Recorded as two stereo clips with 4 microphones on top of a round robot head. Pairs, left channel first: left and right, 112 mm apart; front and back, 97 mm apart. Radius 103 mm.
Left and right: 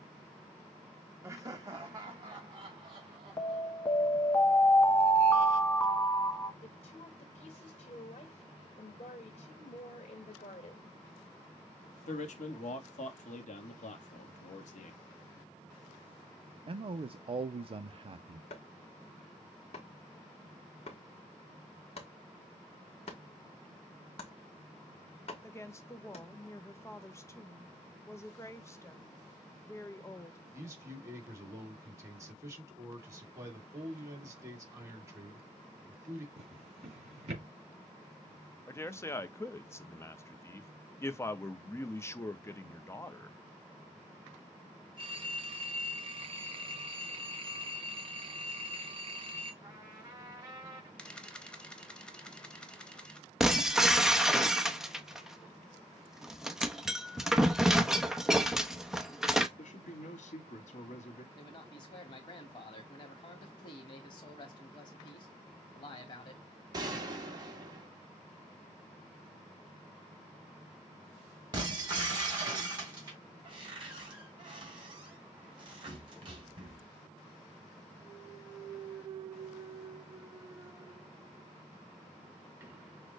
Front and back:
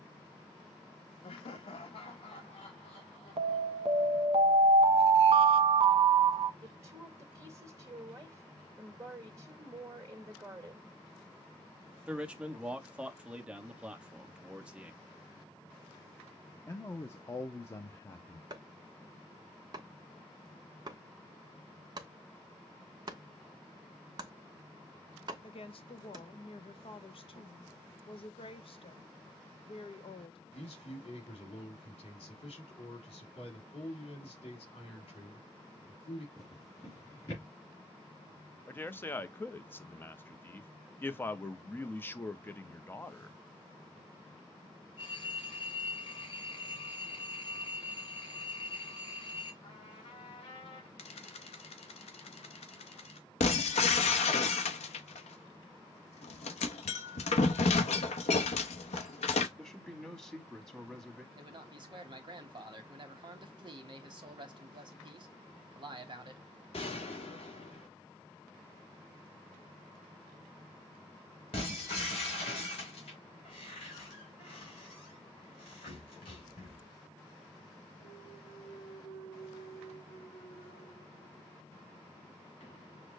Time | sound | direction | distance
1.2 | laughter | 20° right | 0.6 m
3.4 | an alarm | 160° left | 1.1 m
6.6 | a woman speaking | 125° left | 1.7 m
12.1 | a man speaking | 105° left | 1.2 m
16.7 | a man speaking | 60° right | 0.5 m
18.5 | chopping | 135° left | 1.2 m
25.4 | a woman speaking | 25° left | 1.1 m
30.5 | a man speaking | 30° right | 2.5 m
36.4 | a drawer | 60° right | 3.5 m
38.7 | a man speaking | 50° left | 0.8 m
45.0 | a phone ringing | 45° right | 1.0 m
49.6 | a trumpet | 30° right | 2 m
51.0 | a camera shutter | 10° left | 0.8 m
53.4 | breaking glass | 5° right | 0.8 m
59.6 | a man speaking | 90° left | 1.7 m
61.4 | a man speaking | 145° left | 1.6 m
66.7 | a gunshot | 35° right | 1.5 m
71.5 | breaking glass | 40° right | 3.5 m
73.4 | a cupboard door | 45° right | 3 m
78.0 | a clunk | 25° right | 1.8 m